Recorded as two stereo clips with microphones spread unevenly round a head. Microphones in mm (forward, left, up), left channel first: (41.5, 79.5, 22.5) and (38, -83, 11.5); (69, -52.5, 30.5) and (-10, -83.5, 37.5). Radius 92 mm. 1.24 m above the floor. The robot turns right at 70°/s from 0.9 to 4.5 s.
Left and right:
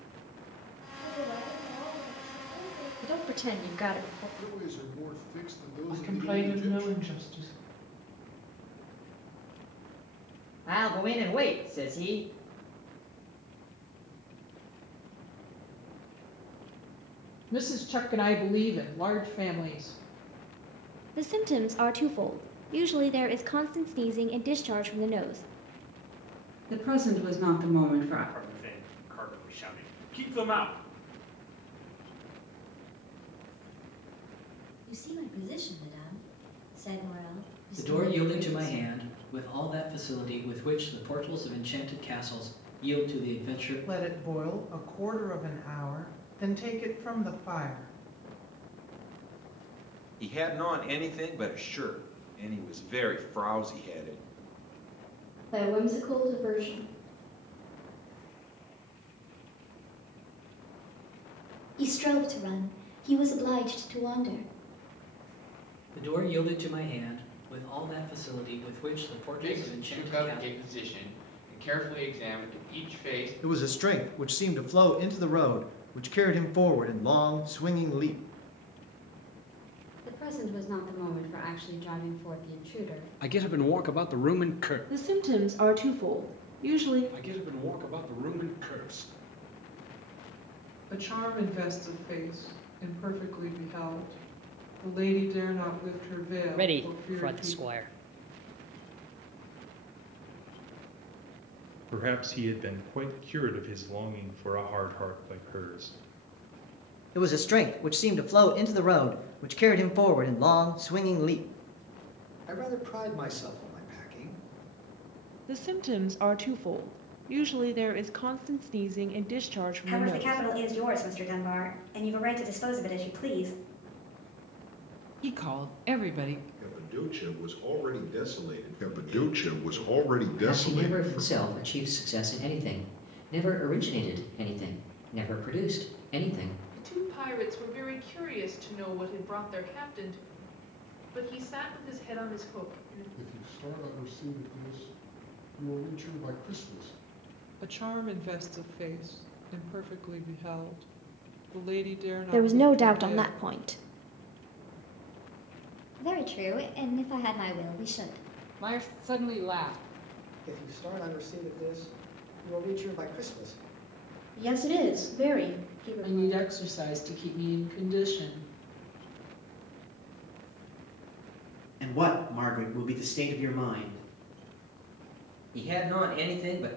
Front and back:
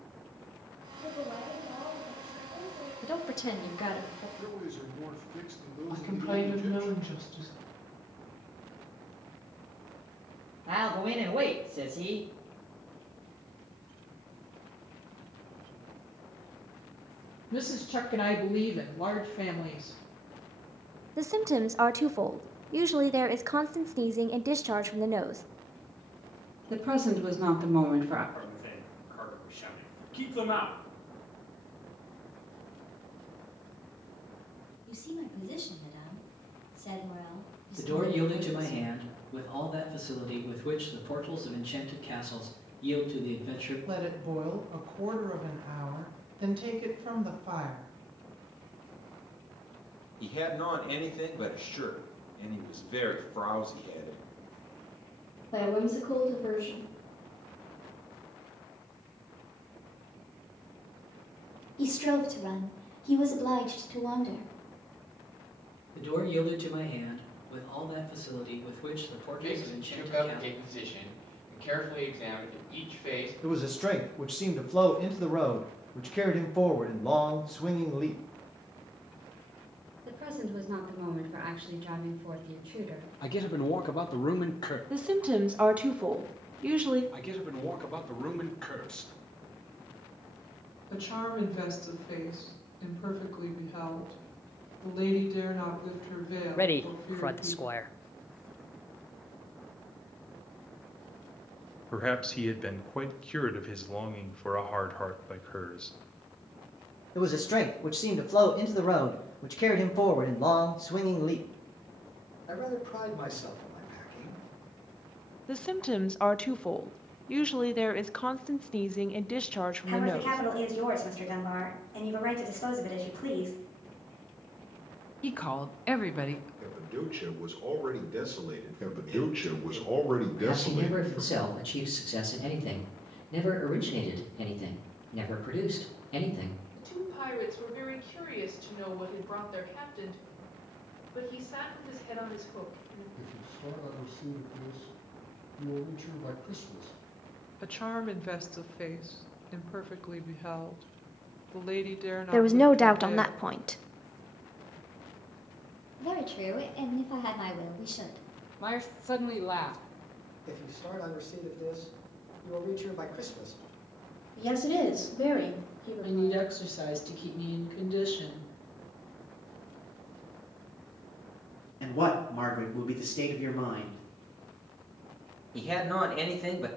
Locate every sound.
1.0 s a woman speaking: 120° left, 4 m; by 2.9 s 105° right, 4 m
3.0 s a woman speaking: 55° right, 1.5 m; by 4.3 s 35° left, 1.5 m
4.4 s a man speaking: 80° left, 3 m; by 6.9 s 85° left, 3 m
5.9 s a woman speaking: 5° right, 5 m
10.7 s a man speaking: 165° left, 1.0 m
17.5 s a woman speaking: 25° left, 0.9 m
21.2 s a woman speaking: 110° right, 0.6 m
26.7 s a woman speaking: 110° right, 1.4 m
28.3 s a man speaking: 10° left, 3.5 m
34.9 s a woman speaking: 20° left, 4.5 m
37.8 s a man speaking: 60° left, 3 m
43.9 s a woman speaking: 170° left, 1.4 m
50.2 s a man speaking: 5° left, 1.7 m
55.5 s a woman speaking: 5° left, 3.5 m
61.8 s a woman speaking: 50° left, 4 m
66.0 s a man speaking: 15° left, 3.5 m
69.4 s a man speaking: 45° left, 3 m
73.4 s a man speaking: 110° left, 0.8 m
80.0 s a woman speaking: 160° left, 1.5 m
83.2 s a man speaking: 65° left, 0.7 m
84.9 s a woman speaking: 85° right, 1.7 m
87.1 s a man speaking: 55° right, 1.8 m
90.9 s a woman speaking: 15° left, 5 m
96.6 s a man speaking: 40° right, 0.5 m
101.9 s a man speaking: 55° right, 1.0 m
107.2 s a man speaking: 75° left, 0.8 m
112.5 s a man speaking: straight ahead, 3 m
115.5 s a woman speaking: 55° right, 0.5 m
119.9 s a woman speaking: 55° left, 3.5 m
125.2 s a woman speaking: 50° right, 0.8 m
126.6 s a man speaking: 95° right, 2 m
128.8 s a man speaking: 105° left, 1.0 m
130.4 s a man speaking: 45° left, 2 m
136.8 s a woman speaking: straight ahead, 4 m
143.2 s a man speaking: 45° left, 5.5 m
147.6 s a woman speaking: 50° right, 0.9 m
152.3 s a woman speaking: 55° right, 0.5 m
156.0 s a woman speaking: 45° left, 1.1 m
158.6 s a man speaking: 25° right, 1.3 m
160.5 s a man speaking: 20° right, 3 m
164.4 s a woman speaking: 10° right, 3 m
166.0 s a woman speaking: 20° left, 3 m
171.8 s a man speaking: 45° left, 4 m
175.5 s a man speaking: 60° right, 1.6 m